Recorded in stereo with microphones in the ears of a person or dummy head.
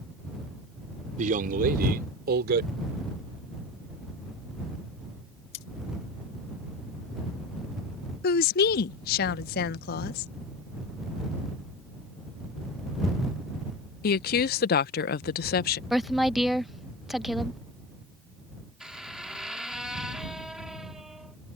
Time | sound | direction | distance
1.2 | a man speaking | 35° right (ahead or behind) | ?
5.5 | cutlery clinking | 70° left (ahead or behind) | ?
8.2 | a woman speaking | 55° left (ahead or behind) | ?
14.0 | a woman speaking | 45° left (ahead or behind) | ?
15.9 | a woman speaking | 5° left (ahead or behind) | ?
18.8 | a squeak | centre (ahead or behind) | ?